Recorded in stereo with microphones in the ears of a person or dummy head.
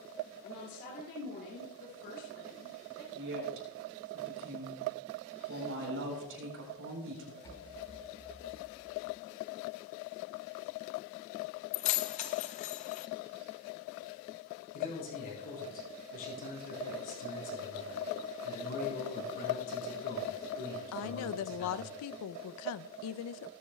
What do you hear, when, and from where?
0.4 s a woman speaking: 65° left (ahead or behind), 2.5 m
3.1 s a woman speaking: 65° right (ahead or behind), 4 m
7.4 s an explosion: 20° left (ahead or behind), 3 m
11.7 s keys jangling: 35° left (ahead or behind), 0.6 m
14.7 s a man speaking: 50° left (ahead or behind), 4 m
20.9 s a woman speaking: 80° left, 0.5 m